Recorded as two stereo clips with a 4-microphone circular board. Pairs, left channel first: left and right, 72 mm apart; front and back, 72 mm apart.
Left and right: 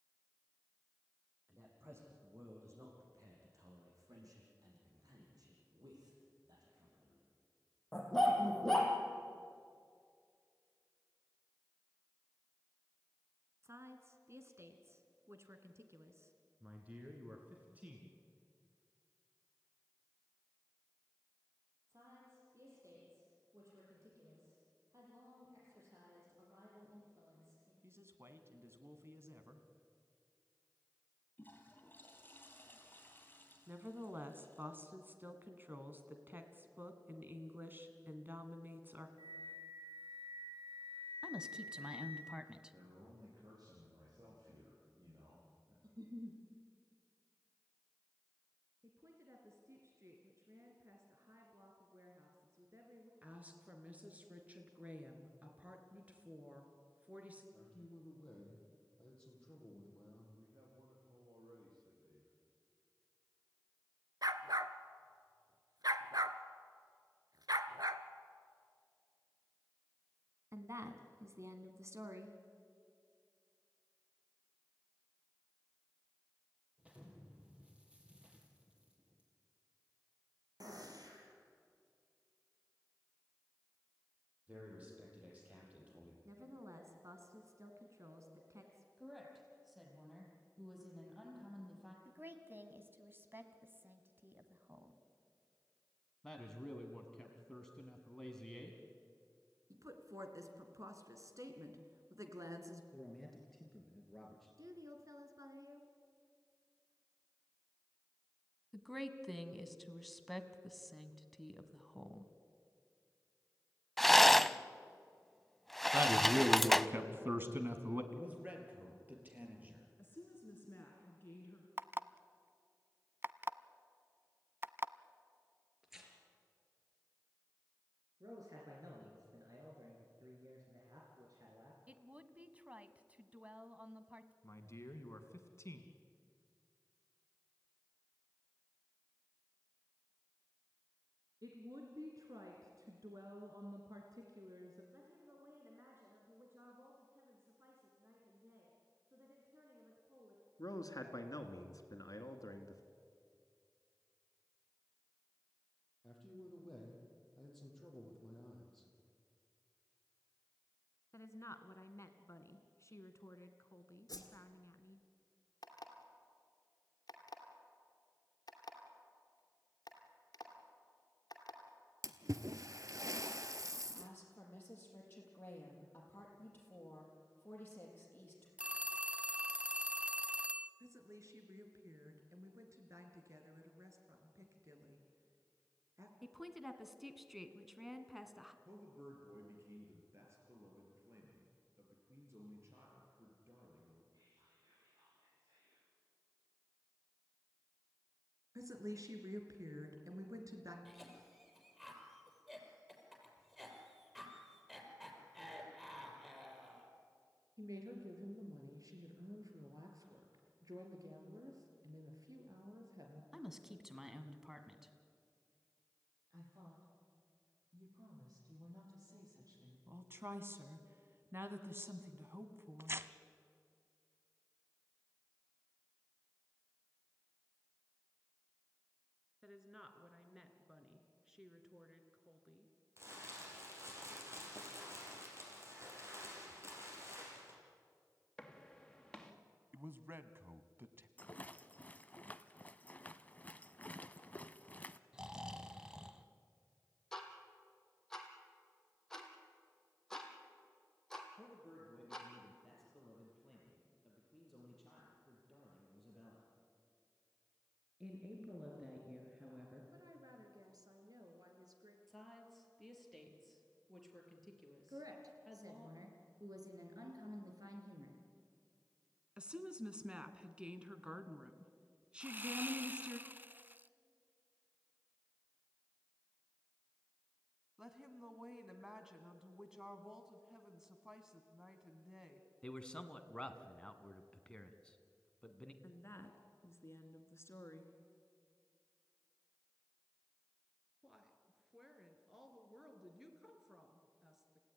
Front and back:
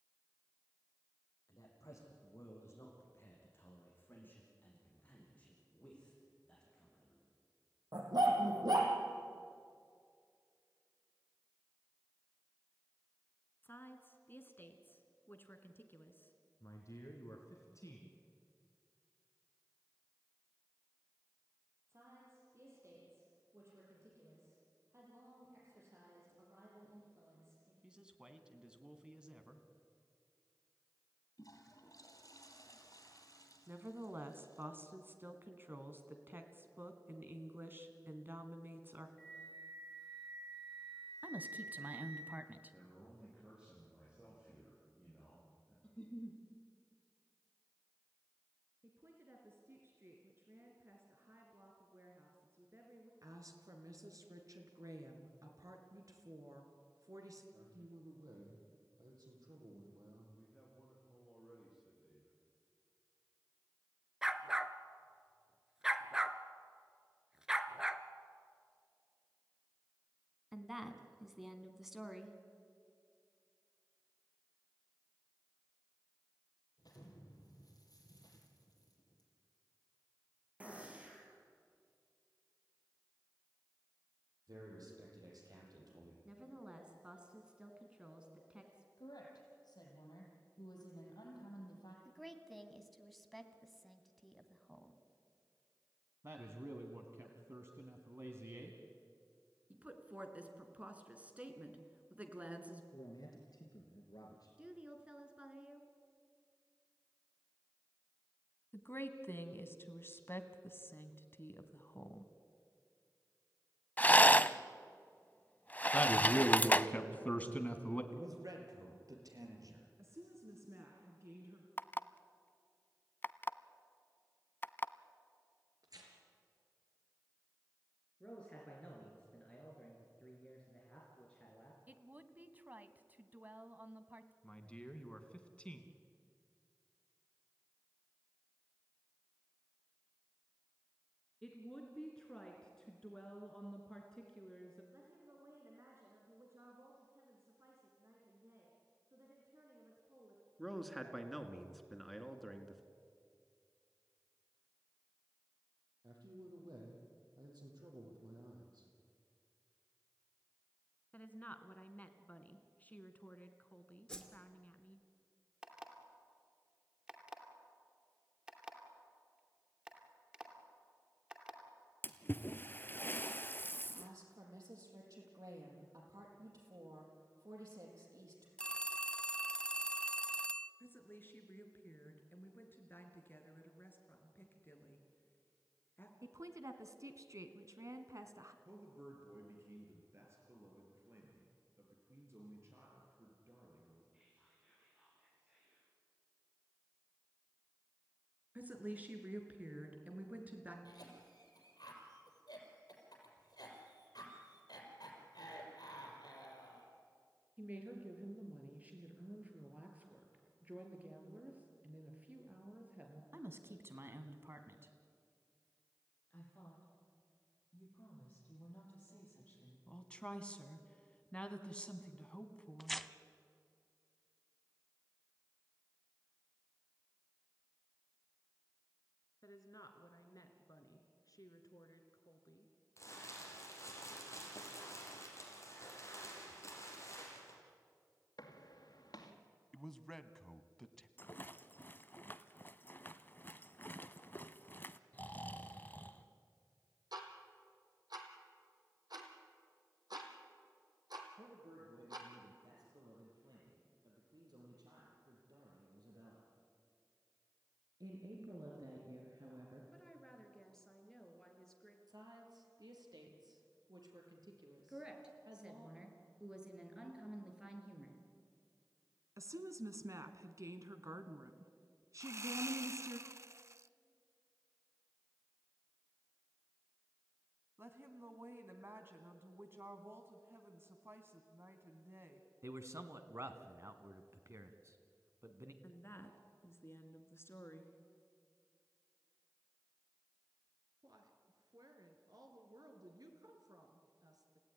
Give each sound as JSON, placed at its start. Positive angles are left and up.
{"t": 1.5, "sound": "a man speaking", "azimuth_deg": -40, "distance_m": 7.5}
{"t": 7.9, "sound": "a dog barking", "azimuth_deg": 175, "distance_m": 4.0}
{"t": 13.6, "sound": "a woman speaking", "azimuth_deg": -55, "distance_m": 2.0}
{"t": 16.6, "sound": "a man speaking", "azimuth_deg": -30, "distance_m": 3.0}
{"t": 21.9, "sound": "a woman speaking", "azimuth_deg": -135, "distance_m": 7.0}
{"t": 27.8, "sound": "a man speaking", "azimuth_deg": -110, "distance_m": 2.0}
{"t": 31.4, "sound": "a toilet flushing", "azimuth_deg": 30, "distance_m": 3.0}
{"t": 33.7, "sound": "a woman speaking", "azimuth_deg": -135, "distance_m": 2.0}
{"t": 39.2, "sound": "a flute", "azimuth_deg": -80, "distance_m": 4.5}
{"t": 41.2, "sound": "a woman speaking", "azimuth_deg": -155, "distance_m": 1.2}
{"t": 42.7, "sound": "a man speaking", "azimuth_deg": -105, "distance_m": 7.5}
{"t": 45.8, "sound": "a giggle", "azimuth_deg": -75, "distance_m": 3.5}
{"t": 48.8, "sound": "a woman speaking", "azimuth_deg": -130, "distance_m": 3.0}
{"t": 53.2, "sound": "a woman speaking", "azimuth_deg": -155, "distance_m": 3.5}
{"t": 57.5, "sound": "a man speaking", "azimuth_deg": 165, "distance_m": 7.5}
{"t": 60.3, "sound": "a man speaking", "azimuth_deg": -95, "distance_m": 7.5}
{"t": 64.2, "sound": "a dog barking", "azimuth_deg": -100, "distance_m": 1.0}
{"t": 70.5, "sound": "a woman speaking", "azimuth_deg": -95, "distance_m": 2.0}
{"t": 76.8, "sound": "an explosion", "azimuth_deg": -15, "distance_m": 4.0}
{"t": 80.6, "sound": "a gunshot", "azimuth_deg": -110, "distance_m": 3.5}
{"t": 84.5, "sound": "a man speaking", "azimuth_deg": -160, "distance_m": 8.0}
{"t": 86.2, "sound": "a woman speaking", "azimuth_deg": -110, "distance_m": 2.0}
{"t": 89.0, "sound": "a woman speaking", "azimuth_deg": -5, "distance_m": 6.5}
{"t": 92.0, "sound": "a woman speaking", "azimuth_deg": -90, "distance_m": 1.8}
{"t": 96.2, "sound": "a man speaking", "azimuth_deg": 165, "distance_m": 1.9}
{"t": 99.7, "sound": "a woman speaking", "azimuth_deg": -115, "distance_m": 2.5}
{"t": 102.9, "sound": "a man speaking", "azimuth_deg": 5, "distance_m": 3.0}
{"t": 104.6, "sound": "a woman speaking", "azimuth_deg": -110, "distance_m": 2.0}
{"t": 108.7, "sound": "a woman speaking", "azimuth_deg": 0, "distance_m": 1.5}
{"t": 114.0, "sound": "a rattle", "azimuth_deg": 5, "distance_m": 0.5}
{"t": 115.9, "sound": "a man speaking", "azimuth_deg": -55, "distance_m": 2.0}
{"t": 118.1, "sound": "a man speaking", "azimuth_deg": -155, "distance_m": 4.5}
{"t": 120.0, "sound": "a woman speaking", "azimuth_deg": 140, "distance_m": 3.0}
{"t": 121.8, "sound": "an alarm clock", "azimuth_deg": -50, "distance_m": 0.5}
{"t": 125.8, "sound": "tearing paper", "azimuth_deg": -175, "distance_m": 4.0}
{"t": 128.2, "sound": "a man speaking", "azimuth_deg": -75, "distance_m": 3.5}
{"t": 131.9, "sound": "a woman speaking", "azimuth_deg": -140, "distance_m": 1.2}
{"t": 134.4, "sound": "a man speaking", "azimuth_deg": 70, "distance_m": 2.0}
{"t": 141.4, "sound": "a woman speaking", "azimuth_deg": -80, "distance_m": 2.5}
{"t": 144.9, "sound": "a woman speaking", "azimuth_deg": -140, "distance_m": 3.0}
{"t": 150.6, "sound": "a man speaking", "azimuth_deg": 90, "distance_m": 2.5}
{"t": 156.0, "sound": "a man speaking", "azimuth_deg": 175, "distance_m": 6.0}
{"t": 161.1, "sound": "a woman speaking", "azimuth_deg": 60, "distance_m": 1.8}
{"t": 164.1, "sound": "a whoosh", "azimuth_deg": 80, "distance_m": 2.5}
{"t": 165.6, "sound": "an alarm clock", "azimuth_deg": 105, "distance_m": 2.5}
{"t": 172.0, "sound": "a splash", "azimuth_deg": -60, "distance_m": 1.1}
{"t": 173.9, "sound": "a woman speaking", "azimuth_deg": 150, "distance_m": 6.0}
{"t": 178.6, "sound": "a phone ringing", "azimuth_deg": -55, "distance_m": 0.6}
{"t": 180.8, "sound": "a woman speaking", "azimuth_deg": -55, "distance_m": 3.5}
{"t": 186.2, "sound": "a woman speaking", "azimuth_deg": 180, "distance_m": 1.7}
{"t": 188.7, "sound": "a man speaking", "azimuth_deg": -135, "distance_m": 4.5}
{"t": 194.1, "sound": "whispering", "azimuth_deg": -105, "distance_m": 6.0}
{"t": 198.6, "sound": "a woman speaking", "azimuth_deg": -115, "distance_m": 2.5}
{"t": 200.8, "sound": "a cough", "azimuth_deg": -5, "distance_m": 6.0}
{"t": 207.6, "sound": "a woman speaking", "azimuth_deg": -115, "distance_m": 4.0}
{"t": 213.3, "sound": "a woman speaking", "azimuth_deg": -170, "distance_m": 1.8}
{"t": 216.3, "sound": "a woman speaking", "azimuth_deg": -65, "distance_m": 7.0}
{"t": 219.9, "sound": "a woman speaking", "azimuth_deg": -65, "distance_m": 1.9}
{"t": 222.8, "sound": "tearing paper", "azimuth_deg": -85, "distance_m": 0.7}
{"t": 229.4, "sound": "a woman speaking", "azimuth_deg": -10, "distance_m": 2.5}
{"t": 233.0, "sound": "crumpling", "azimuth_deg": -45, "distance_m": 4.5}
{"t": 238.4, "sound": "footsteps", "azimuth_deg": 5, "distance_m": 3.5}
{"t": 239.7, "sound": "a man speaking", "azimuth_deg": -80, "distance_m": 1.1}
{"t": 241.2, "sound": "a rattle", "azimuth_deg": 40, "distance_m": 0.7}
{"t": 245.1, "sound": "snoring", "azimuth_deg": -25, "distance_m": 1.2}
{"t": 247.1, "sound": "ticking", "azimuth_deg": 170, "distance_m": 2.5}
{"t": 251.4, "sound": "a man speaking", "azimuth_deg": 175, "distance_m": 5.0}
{"t": 258.0, "sound": "a woman speaking", "azimuth_deg": -165, "distance_m": 3.5}
{"t": 259.9, "sound": "a woman speaking", "azimuth_deg": -80, "distance_m": 3.5}
{"t": 262.1, "sound": "a woman speaking", "azimuth_deg": 180, "distance_m": 4.5}
{"t": 264.9, "sound": "a woman speaking", "azimuth_deg": -105, "distance_m": 4.0}
{"t": 269.4, "sound": "a woman speaking", "azimuth_deg": -160, "distance_m": 1.6}
{"t": 272.2, "sound": "sawing", "azimuth_deg": -145, "distance_m": 0.5}
{"t": 277.8, "sound": "a woman speaking", "azimuth_deg": -165, "distance_m": 1.6}
{"t": 282.6, "sound": "a man speaking", "azimuth_deg": 160, "distance_m": 1.7}
{"t": 285.8, "sound": "a woman speaking", "azimuth_deg": 45, "distance_m": 2.0}
{"t": 291.0, "sound": "a woman speaking", "azimuth_deg": -175, "distance_m": 3.0}